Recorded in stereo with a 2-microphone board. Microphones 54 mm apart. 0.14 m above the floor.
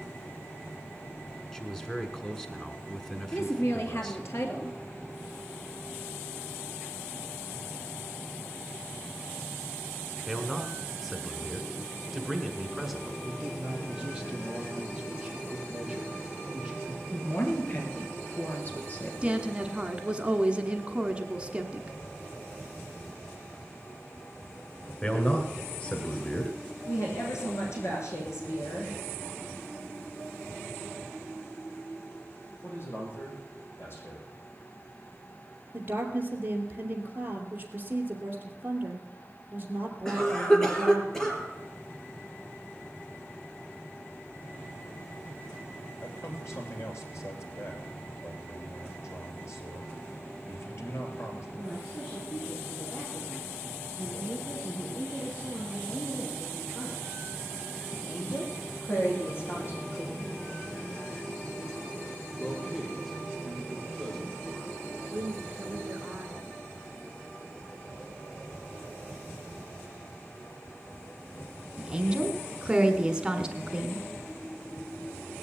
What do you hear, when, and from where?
1.5 s a man speaking: 10° left (ahead or behind), 1.3 m
3.3 s a woman speaking: 55° left (ahead or behind), 2.5 m
10.3 s a man speaking: centre (ahead or behind), 1.5 m
13.2 s a man speaking: 20° right (ahead or behind), 3.5 m
17.1 s a woman speaking: 35° left (ahead or behind), 3 m
19.2 s a woman speaking: 20° right (ahead or behind), 1.2 m
25.0 s a man speaking: 20° left (ahead or behind), 1.6 m
26.9 s a woman speaking: 65° left (ahead or behind), 6 m
32.6 s a man speaking: 45° left (ahead or behind), 6.5 m
35.7 s a woman speaking: 35° right (ahead or behind), 2.5 m
40.0 s a cough: 10° left (ahead or behind), 3 m
46.0 s a man speaking: 60° left (ahead or behind), 3 m
51.6 s a woman speaking: 35° left (ahead or behind), 7 m
57.9 s a woman speaking: 50° left (ahead or behind), 6.5 m
62.4 s a man speaking: 5° left (ahead or behind), 5 m
65.1 s a woman speaking: 35° right (ahead or behind), 2 m
71.8 s a woman speaking: 15° right (ahead or behind), 1.1 m